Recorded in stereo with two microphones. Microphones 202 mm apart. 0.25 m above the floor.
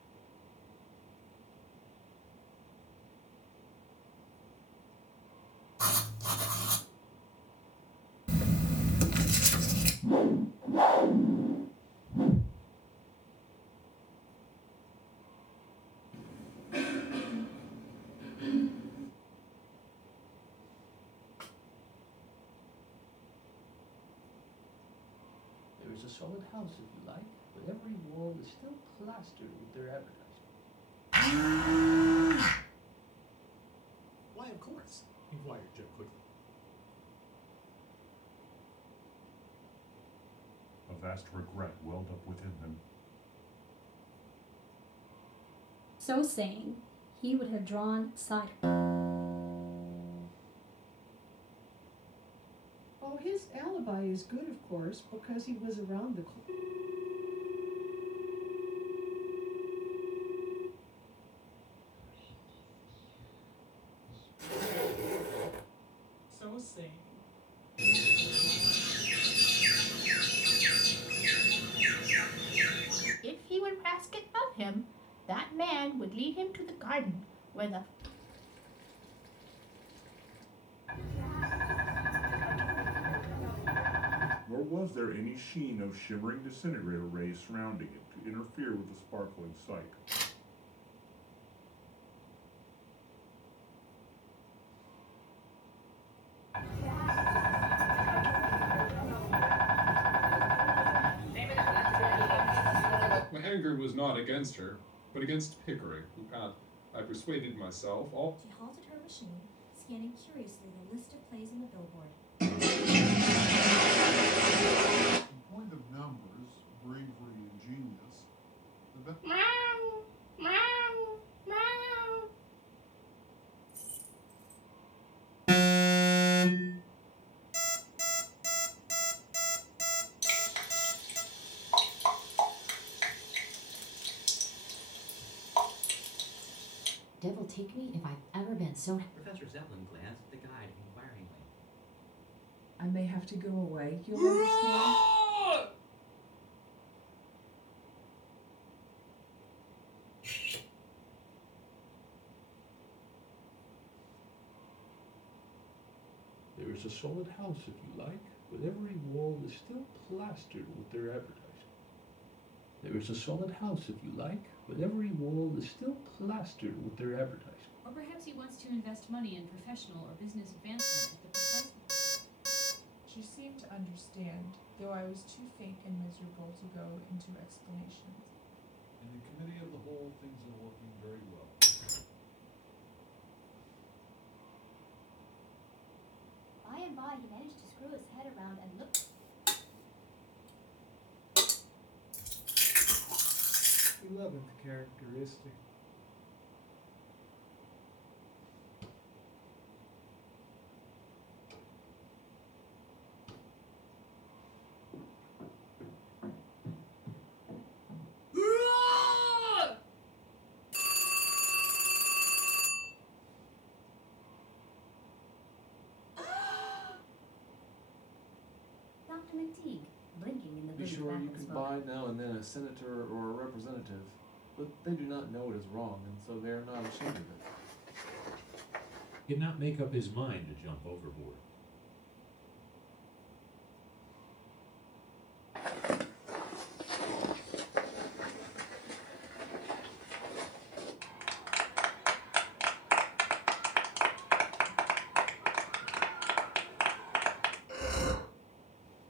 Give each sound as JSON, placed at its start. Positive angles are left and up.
{"t": 5.8, "sound": "writing", "side_deg": -15, "distance_m": 1.2}
{"t": 8.3, "sound": "writing", "side_deg": -65, "distance_m": 0.9}
{"t": 10.0, "sound": "a whoosh", "side_deg": 20, "distance_m": 1.3}
{"t": 16.1, "sound": "a cough", "side_deg": 35, "distance_m": 2.0}
{"t": 21.4, "sound": "a snare drum", "side_deg": 15, "distance_m": 1.6}
{"t": 25.8, "sound": "a man speaking", "side_deg": -25, "distance_m": 1.0}
{"t": 31.1, "sound": "a blender", "side_deg": -30, "distance_m": 1.4}
{"t": 34.3, "sound": "a man speaking", "side_deg": 25, "distance_m": 1.3}
{"t": 40.9, "sound": "a man speaking", "side_deg": 20, "distance_m": 1.2}
{"t": 46.0, "sound": "a woman speaking", "side_deg": -25, "distance_m": 1.0}
{"t": 48.6, "sound": "a guitar", "side_deg": 25, "distance_m": 0.8}
{"t": 53.0, "sound": "a woman speaking", "side_deg": -30, "distance_m": 1.4}
{"t": 56.5, "sound": "a ringtone", "side_deg": 35, "distance_m": 0.5}
{"t": 61.9, "sound": "whispering", "side_deg": 40, "distance_m": 2.0}
{"t": 64.4, "sound": "a zipper", "side_deg": -60, "distance_m": 1.0}
{"t": 66.3, "sound": "a woman speaking", "side_deg": 20, "distance_m": 1.6}
{"t": 67.8, "sound": "a bird", "side_deg": 65, "distance_m": 1.8}
{"t": 73.2, "sound": "a woman speaking", "side_deg": 5, "distance_m": 0.9}
{"t": 78.0, "sound": "boiling", "side_deg": 65, "distance_m": 1.8}
{"t": 80.9, "sound": "tapping", "side_deg": 65, "distance_m": 2.5}
{"t": 84.5, "sound": "a man speaking", "side_deg": -15, "distance_m": 1.1}
{"t": 90.1, "sound": "a camera shutter", "side_deg": 45, "distance_m": 1.7}
{"t": 96.5, "sound": "tapping", "side_deg": 40, "distance_m": 1.6}
{"t": 103.3, "sound": "a man speaking", "side_deg": 55, "distance_m": 2.5}
{"t": 108.4, "sound": "a woman speaking", "side_deg": 20, "distance_m": 1.6}
{"t": 112.4, "sound": "a toilet flushing", "side_deg": -50, "distance_m": 0.9}
{"t": 115.3, "sound": "a man speaking", "side_deg": 15, "distance_m": 1.0}
{"t": 119.2, "sound": "a cat meowing", "side_deg": -40, "distance_m": 0.9}
{"t": 123.7, "sound": "keys jangling", "side_deg": 15, "distance_m": 0.6}
{"t": 125.5, "sound": "an alarm", "side_deg": -45, "distance_m": 1.1}
{"t": 127.5, "sound": "an alarm clock", "side_deg": 60, "distance_m": 1.7}
{"t": 130.2, "sound": "dripping", "side_deg": 35, "distance_m": 1.2}
{"t": 137.2, "sound": "a woman speaking", "side_deg": 35, "distance_m": 2.5}
{"t": 139.2, "sound": "a man speaking", "side_deg": 60, "distance_m": 3.0}
{"t": 142.8, "sound": "a woman speaking", "side_deg": -35, "distance_m": 1.3}
{"t": 144.1, "sound": "a shout", "side_deg": 35, "distance_m": 1.2}
{"t": 150.2, "sound": "cutlery clinking", "side_deg": 50, "distance_m": 1.4}
{"t": 156.6, "sound": "a man speaking", "side_deg": 45, "distance_m": 1.4}
{"t": 162.8, "sound": "a man speaking", "side_deg": 55, "distance_m": 2.5}
{"t": 167.8, "sound": "a woman speaking", "side_deg": 45, "distance_m": 2.0}
{"t": 170.8, "sound": "an alarm clock", "side_deg": 20, "distance_m": 1.3}
{"t": 173.1, "sound": "a woman speaking", "side_deg": -25, "distance_m": 1.1}
{"t": 179.0, "sound": "a man speaking", "side_deg": 45, "distance_m": 3.0}
{"t": 181.6, "sound": "breaking glass", "side_deg": 75, "distance_m": 1.5}
{"t": 186.6, "sound": "a woman speaking", "side_deg": -25, "distance_m": 1.5}
{"t": 188.9, "sound": "a crack", "side_deg": 25, "distance_m": 0.9}
{"t": 192.1, "sound": "chewing", "side_deg": 50, "distance_m": 1.8}
{"t": 194.0, "sound": "a man speaking", "side_deg": 55, "distance_m": 3.0}
{"t": 198.8, "sound": "a rattle", "side_deg": -40, "distance_m": 1.7}
{"t": 204.9, "sound": "footsteps", "side_deg": 25, "distance_m": 0.8}
{"t": 208.3, "sound": "a shout", "side_deg": 55, "distance_m": 2.5}
{"t": 210.7, "sound": "a phone ringing", "side_deg": 50, "distance_m": 1.9}
{"t": 216.2, "sound": "a gasp", "side_deg": -15, "distance_m": 1.2}
{"t": 219.1, "sound": "a woman speaking", "side_deg": 10, "distance_m": 1.0}
{"t": 220.8, "sound": "a man speaking", "side_deg": -20, "distance_m": 1.1}
{"t": 226.7, "sound": "footsteps", "side_deg": 35, "distance_m": 2.0}
{"t": 229.3, "sound": "a man speaking", "side_deg": 35, "distance_m": 2.0}
{"t": 235.6, "sound": "footsteps", "side_deg": -10, "distance_m": 1.1}
{"t": 241.0, "sound": "a clap", "side_deg": -10, "distance_m": 0.8}
{"t": 247.7, "sound": "breathing", "side_deg": 50, "distance_m": 2.5}